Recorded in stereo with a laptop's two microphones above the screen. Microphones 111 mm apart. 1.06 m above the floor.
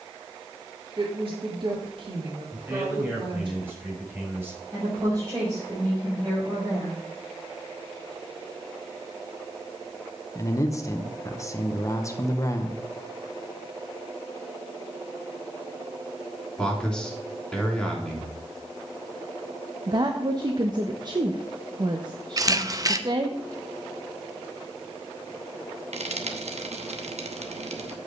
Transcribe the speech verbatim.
It was the death keynote, The failing followed by... airplane industry became this... And a close chase could meet him here or there. In an instant, Val seemed to rise from the ground. Bacchus, Ariadne. That which he considered cheap was, strange to say,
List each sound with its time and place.
1.0 s a woman speaking: 50° right (ahead or behind), 2.5 m
2.5 s a man speaking: 20° right (ahead or behind), 4.5 m
4.7 s a woman speaking: 35° right (ahead or behind), 4 m
10.3 s a man speaking: 30° left (ahead or behind), 0.8 m
16.6 s a man speaking: 5° left (ahead or behind), 3.5 m
19.9 s a woman speaking: 40° right (ahead or behind), 0.9 m
22.4 s a camera shutter: 30° right (ahead or behind), 0.7 m
25.9 s frying: 75° right (ahead or behind), 0.9 m